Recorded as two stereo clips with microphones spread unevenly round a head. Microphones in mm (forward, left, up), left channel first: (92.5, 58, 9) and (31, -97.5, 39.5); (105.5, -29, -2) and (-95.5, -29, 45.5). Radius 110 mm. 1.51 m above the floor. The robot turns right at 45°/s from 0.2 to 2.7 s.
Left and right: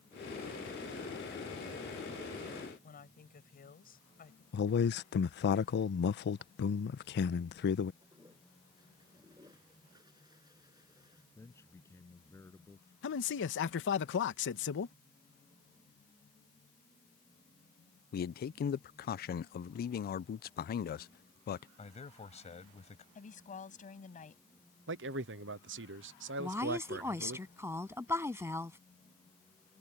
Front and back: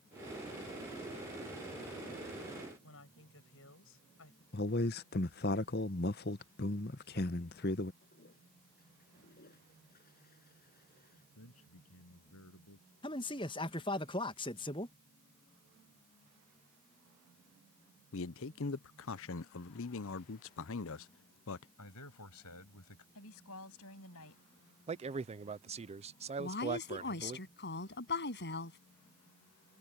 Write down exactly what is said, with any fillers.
When I think of hills, I... Always the methodical, muffled boom of cannon through the... Then she became a veritable... Come and see us after five o'clock, said Sybil. We had taken the precaution of leaving our boots behind us, but... I therefore said with a... Heavy squalls during the night. Like everything about the Cedars, Silas Why Blackburn... Why is the oyster called a bivalve?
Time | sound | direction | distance
2.8 | a woman speaking | 35° left | ?
4.5 | a man speaking | 50° left | ?
8.0 | a toilet flushing | 45° right | ?
11.3 | a man speaking | 5° right | ?
13.0 | a man speaking | 70° left | ?
18.1 | a man speaking | 35° left | ?
21.8 | a man speaking | 15° left | ?
23.1 | a woman speaking | 25° left | ?
24.9 | a man speaking | 115° right | ?
26.4 | a woman speaking | 40° right | ?